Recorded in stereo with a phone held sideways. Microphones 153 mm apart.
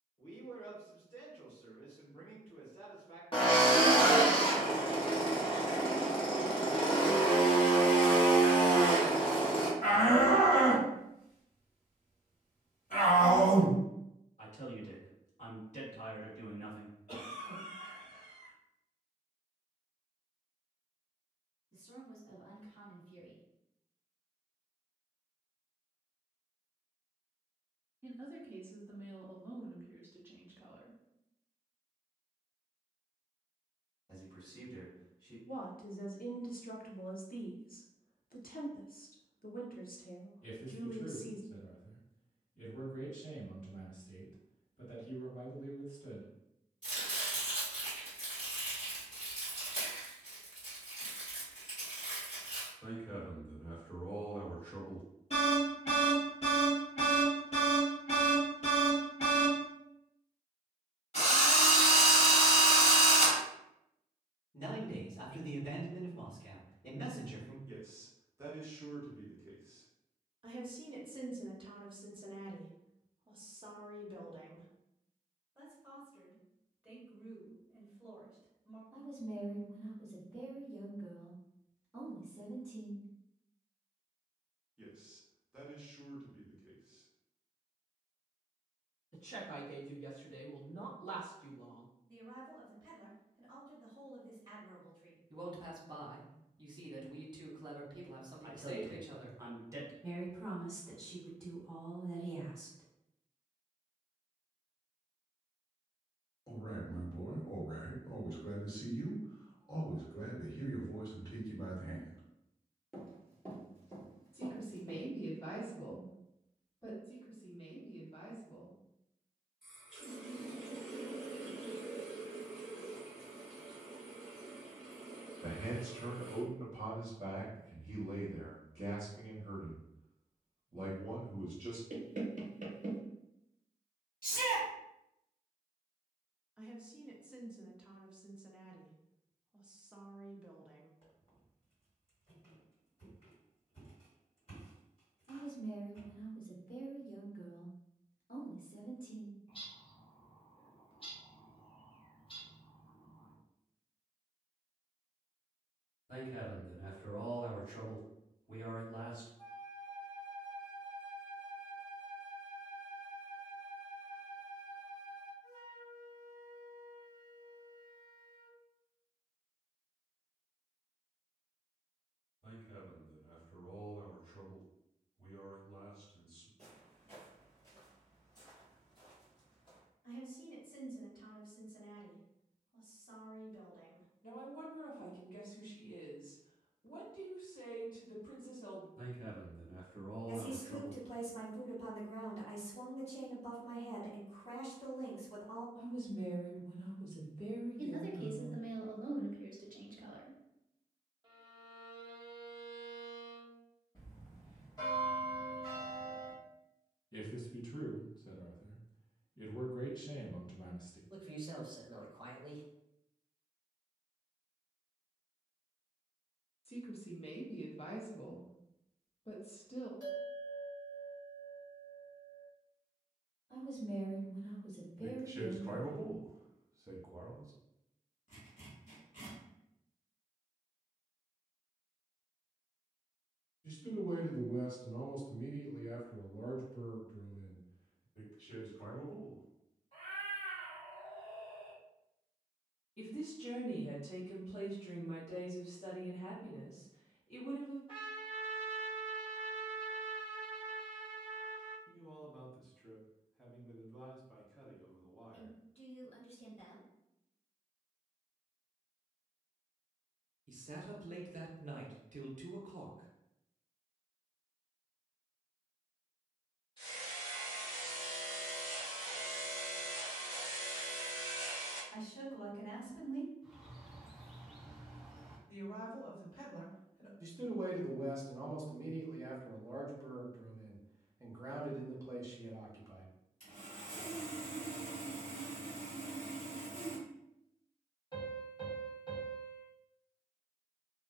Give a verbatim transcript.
We were of substantial service in bringing to a satisfactory... I tell you, Dick, I'm dead tired of doing nothing. The storm was of uncommon fury. In other cases, the male alone appears to change color. As he perceived her, she... What is as indestructible as these? The Tempest, the Winter's Tale, if this Julius be true, Caesar. Said Arthur, it were great shame unto my estate, but that he were vitally withstood. Thank heaven that after all our trouble... Nine days after the abandonment of Moscow, a messenger from... Yes, that is sure to be the case. I have seen it since in the town of Cincinnati. A sorry building. Thus fostered, they grew and flourished. Mar- I was married when I was a very young girl, only seventeen. Yes, that is sure to be the case. The check I gave you yesterday will not last you long. The arrival of the peddler had altered the whole of this admirable tree. You won't pass by. You see that we two clever people have something I to say you, to Dick, each other. I'm dead. Mary promised that she would do all that he asked. All right, my boy, all right. Always glad to see you. Always glad to hear your voice and take you by the hand. Secrecy may be advisable, but secrecy may be advisable. The heads turned Odin upon his back, and he lay there, gasping and hurting, like one who was just... Shit! I have seen it since in the town of Cincinnati. A sorry building. I was married when I was a very young girl, only seventeen. Thank heaven that after all our trouble, we are at last... Thank heaven that after all our trouble, we are at last in... I have seen it since in the town of Cincinnati. A sorry building. Now I wonder if I can guess who she is. What do you say to the Princess El... Thank heaven that after all As our he stooped trouble... to place my food upon the ground, I swung the chain above my head and crashed the links with all... I was married when I was a very young girl. In other cases, the male alone appears to change color. If this be true, said Arthur, it were great shame unto my mistake. Look for yourselves, said Miller quietly. Secrecy may be advisable, but still... I was married when I was a very Make the sheds climbable, said Quarles. She stood away to the west, and almost immediately after a large berg drove in. Make the sheds climbable. If this journey had taken place during my days of study and happiness, it would have... He knew all about this trip, having been advised by Cuddy over the wire. And do you understand them? He sat up late that night till two o'clock. I shook like an aspen leaf. The arrival of the peddler had... She stood away to the west, and almost immediately after a large berg drove in and grounded in the place she had occupied.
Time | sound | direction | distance
0.2 | a man speaking | 50° left (ahead or behind) | 0.9 m
3.3 | a drill | 35° left (ahead or behind) | 0.7 m
9.8 | a shout | 65° left (ahead or behind) | 1.6 m
14.4 | a man speaking | 55° left (ahead or behind) | 1.4 m
17.1 | a cough | 65° left (ahead or behind) | 1.5 m
21.7 | a woman speaking | 55° left (ahead or behind) | 1.6 m
28.0 | a woman speaking | 15° right (ahead or behind) | 0.7 m
34.1 | a man speaking | 40° left (ahead or behind) | 1.4 m
35.5 | a woman speaking | 80° left | 0.6 m
40.4 | a man speaking | 60° left (ahead or behind) | 1.7 m
46.8 | chopping | 55° left (ahead or behind) | 1.5 m
52.8 | a man speaking | 10° left (ahead or behind) | 1.0 m
55.3 | an alarm | 50° left (ahead or behind) | 1.0 m
61.1 | a drill | 50° left (ahead or behind) | 1.4 m
64.5 | a man speaking | 60° left (ahead or behind) | 1.0 m
67.7 | a man speaking | 20° right (ahead or behind) | 1.0 m
70.4 | a woman speaking | 35° right (ahead or behind) | 0.7 m
75.5 | a woman speaking | 10° right (ahead or behind) | 1.2 m
78.9 | a woman speaking | 10° right (ahead or behind) | 0.9 m
84.8 | a man speaking | 5° right (ahead or behind) | 0.9 m
89.1 | a woman speaking | 60° left (ahead or behind) | 1.2 m
92.1 | a woman speaking | 30° right (ahead or behind) | 0.7 m
95.3 | a man speaking | 30° right (ahead or behind) | 0.7 m
98.4 | a man speaking | 20° right (ahead or behind) | 0.7 m
100.0 | a woman speaking | 5° right (ahead or behind) | 1.1 m
106.5 | a man speaking | 25° left (ahead or behind) | 1.2 m
112.9 | running footsteps | centre (ahead or behind) | 1.3 m
114.3 | a woman speaking | 20° left (ahead or behind) | 1.3 m
117.0 | a woman speaking | 40° left (ahead or behind) | 0.6 m
119.6 | a running tap | 5° right (ahead or behind) | 1.0 m
125.4 | a man speaking | 40° right (ahead or behind) | 0.7 m
131.9 | knocking | 60° right (ahead or behind) | 0.6 m
134.2 | a shout | 75° left (ahead or behind) | 1.1 m
136.6 | a woman speaking | 5° right (ahead or behind) | 0.5 m
141.0 | a squeak | 50° left (ahead or behind) | 1.8 m
145.3 | a woman speaking | 70° left (ahead or behind) | 0.8 m
149.5 | a bird | 35° left (ahead or behind) | 0.7 m
156.1 | a man speaking | 65° left (ahead or behind) | 1.5 m
159.4 | a flute | 35° left (ahead or behind) | 1.0 m
165.4 | a flute | 50° left (ahead or behind) | 1.7 m
172.4 | a man speaking | 55° left (ahead or behind) | 1.7 m
176.6 | footsteps | 10° left (ahead or behind) | 1.3 m
180.0 | a woman speaking | 75° left (ahead or behind) | 1.4 m
184.2 | a woman speaking | 70° left (ahead or behind) | 1.3 m
189.0 | a man speaking | 80° right | 0.7 m
190.3 | a woman speaking | 50° left (ahead or behind) | 1.1 m
195.8 | a woman speaking | 55° left (ahead or behind) | 1.3 m
197.8 | a woman speaking | 70° right (ahead or behind) | 0.7 m
201.2 | a violin | 30° right (ahead or behind) | 0.5 m
203.9 | a bell | 25° left (ahead or behind) | 1.1 m
207.1 | a man speaking | 30° left (ahead or behind) | 0.7 m
211.1 | a man speaking | 35° right (ahead or behind) | 0.7 m
216.7 | a woman speaking | 45° left (ahead or behind) | 0.6 m
220.0 | a bell | 60° left (ahead or behind) | 1.7 m
223.5 | a woman speaking | 60° left (ahead or behind) | 1.7 m
225.0 | a man speaking | 20° right (ahead or behind) | 0.6 m
228.3 | a zipper | 55° left (ahead or behind) | 1.3 m
233.6 | a man speaking | 70° left (ahead or behind) | 1.6 m
238.2 | a man speaking | 55° left (ahead or behind) | 1.6 m
239.9 | a cat meowing | 45° left (ahead or behind) | 1.8 m
243.0 | a woman speaking | 50° left (ahead or behind) | 0.9 m
247.9 | a trumpet | 35° left (ahead or behind) | 0.8 m
251.9 | a man speaking | centre (ahead or behind) | 0.7 m
255.3 | a woman speaking | 45° left (ahead or behind) | 0.8 m
260.5 | a man speaking | 60° right (ahead or behind) | 0.5 m
266.8 | hammering | 30° left (ahead or behind) | 1.3 m
271.9 | a woman speaking | 70° left (ahead or behind) | 1.4 m
273.4 | a bird | centre (ahead or behind) | 0.6 m
275.5 | a woman speaking | 70° left (ahead or behind) | 1.3 m
277.2 | a man speaking | 20° right (ahead or behind) | 0.7 m
283.4 | sawing | 55° left (ahead or behind) | 1.5 m
288.1 | a piano | 30° left (ahead or behind) | 1.1 m